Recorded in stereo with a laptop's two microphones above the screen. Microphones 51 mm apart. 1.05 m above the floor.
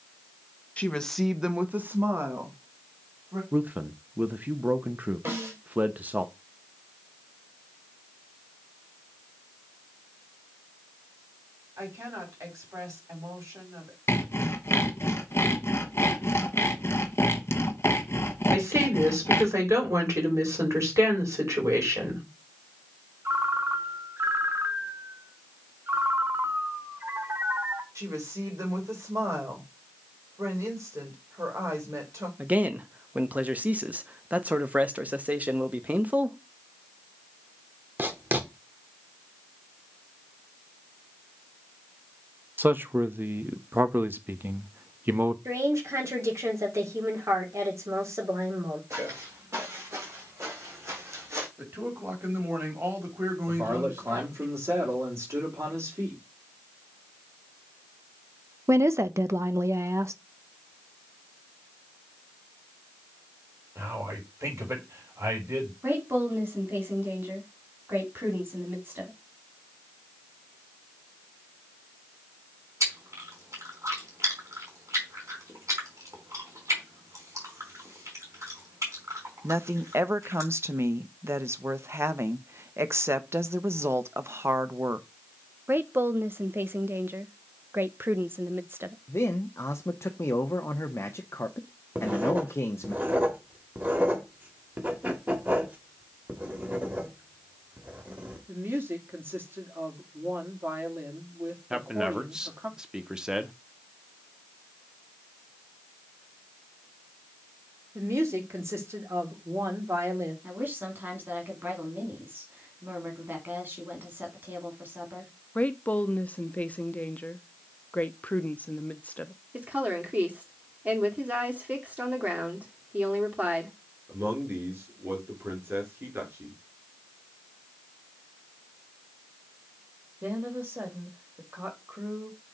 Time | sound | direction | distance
0.8 | a woman speaking | 25° left (ahead or behind) | 1.2 m
3.5 | a man speaking | 35° right (ahead or behind) | 0.7 m
5.2 | a snare drum | 65° right (ahead or behind) | 3.5 m
11.8 | a woman speaking | 85° right | 5 m
14.1 | sawing | 55° left (ahead or behind) | 1.3 m
18.5 | a woman speaking | 80° right | 4 m
23.2 | a ringtone | 50° right (ahead or behind) | 1.1 m
27.9 | a woman speaking | 80° right | 3.5 m
32.4 | a man speaking | 30° right (ahead or behind) | 1.2 m
38.0 | writing | 40° right (ahead or behind) | 1.4 m
42.6 | a man speaking | 45° right (ahead or behind) | 0.9 m
45.5 | a woman speaking | 75° right (ahead or behind) | 2.5 m
48.9 | footsteps | 70° right (ahead or behind) | 5.5 m
51.6 | a man speaking | 50° right (ahead or behind) | 2.5 m
53.5 | a man speaking | 70° right (ahead or behind) | 3 m
58.7 | a woman speaking | 70° right (ahead or behind) | 0.6 m
63.8 | a man speaking | 85° right | 4.5 m
65.8 | a woman speaking | 50° right (ahead or behind) | 3 m
72.8 | chewing | 85° right | 4 m
79.4 | a woman speaking | 60° right (ahead or behind) | 0.8 m
85.7 | a woman speaking | 50° right (ahead or behind) | 0.7 m
89.1 | a man speaking | 60° left (ahead or behind) | 0.8 m
92.0 | writing | 35° right (ahead or behind) | 1.3 m
98.5 | a woman speaking | 50° right (ahead or behind) | 2.5 m
101.7 | a man speaking | 15° right (ahead or behind) | 0.8 m
108.0 | a woman speaking | 65° right (ahead or behind) | 2.5 m
110.4 | a woman speaking | 45° right (ahead or behind) | 2.5 m
115.5 | a woman speaking | 30° left (ahead or behind) | 0.7 m
119.5 | a woman speaking | 30° right (ahead or behind) | 2.5 m
124.1 | a man speaking | 50° right (ahead or behind) | 3.5 m
130.2 | a woman speaking | 45° right (ahead or behind) | 1.9 m